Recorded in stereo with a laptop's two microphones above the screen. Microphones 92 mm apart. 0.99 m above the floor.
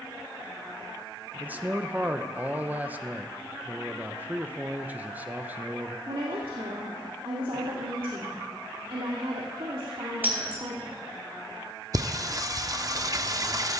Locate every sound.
1.4 s a man speaking: 15° right (ahead or behind), 0.8 m
6.1 s a woman speaking: 70° right (ahead or behind), 1.9 m
10.2 s breaking glass: 20° right (ahead or behind), 3.5 m
11.9 s singing: 40° right (ahead or behind), 0.6 m